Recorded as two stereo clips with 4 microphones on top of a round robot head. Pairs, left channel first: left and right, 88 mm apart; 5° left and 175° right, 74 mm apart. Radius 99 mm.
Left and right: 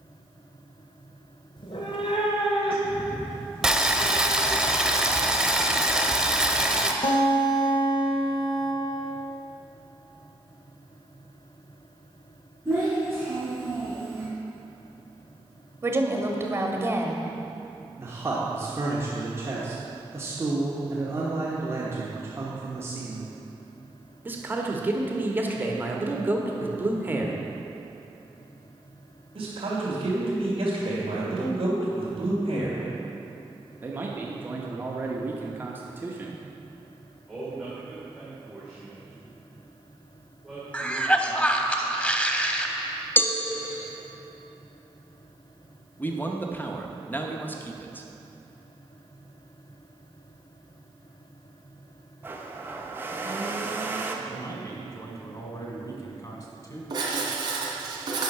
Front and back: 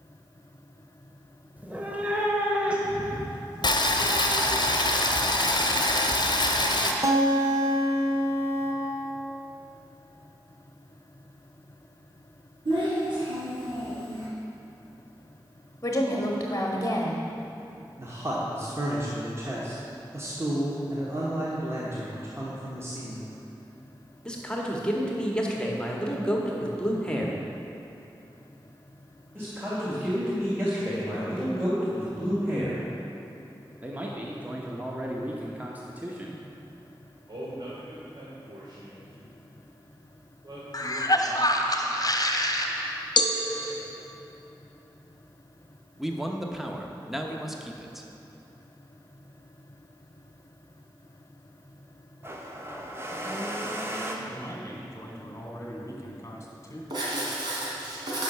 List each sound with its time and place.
1.6 s a cat meowing: 115° left, 1.1 m; by 4.6 s 105° left, 2.5 m
3.6 s boiling: 5° right, 0.8 m
7.0 s a guitar: 135° left, 1.1 m
12.7 s a child speaking: straight behind, 3 m
15.8 s a woman speaking: 40° right, 1.0 m
18.0 s a man speaking: 140° right, 1.3 m
24.2 s a man speaking: 60° right, 1.3 m
29.4 s a man speaking: 110° right, 2.5 m
33.8 s a man speaking: 130° right, 1.0 m
37.3 s a man speaking: straight behind, 2.0 m
40.7 s a cough: 20° left, 1.2 m
43.2 s a cowbell: 25° left, 0.5 m
46.0 s a man speaking: 100° left, 1.0 m
52.2 s a blender: 145° right, 1.1 m
54.2 s a man speaking: 50° left, 2.5 m
56.9 s writing: 140° right, 1.7 m